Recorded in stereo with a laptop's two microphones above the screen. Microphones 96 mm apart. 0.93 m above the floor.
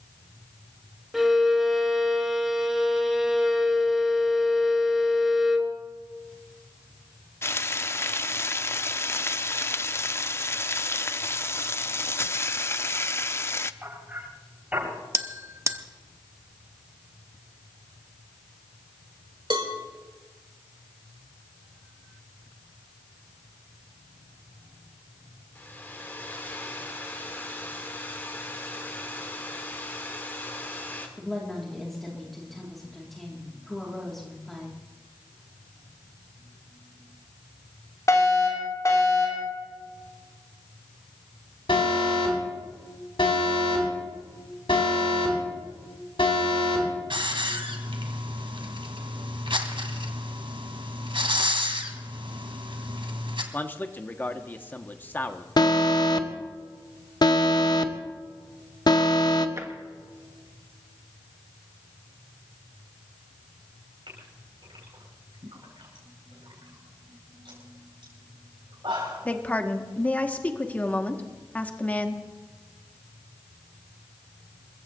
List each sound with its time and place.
1.1 s a violin: 5° right (ahead or behind), 1.2 m
7.4 s frying: 30° left (ahead or behind), 0.5 m
13.8 s hammering: 15° right (ahead or behind), 9 m
15.1 s a bell: 30° right (ahead or behind), 1.1 m
19.5 s a cowbell: 60° right (ahead or behind), 3 m
25.6 s a hair dryer: 25° left (ahead or behind), 2.5 m
31.2 s a woman speaking: 5° left (ahead or behind), 2 m
38.1 s a fire alarm: 35° left (ahead or behind), 4.5 m
41.7 s an alarm: 70° left (ahead or behind), 4 m
47.1 s a hiss: 70° right (ahead or behind), 1.8 m
53.5 s a man speaking: 20° left (ahead or behind), 1.6 m
55.6 s an alarm: 50° left (ahead or behind), 0.9 m
59.6 s tapping: 35° right (ahead or behind), 1.4 m
64.1 s a gasp: 65° right (ahead or behind), 5.5 m
69.2 s a woman speaking: 15° left (ahead or behind), 1.7 m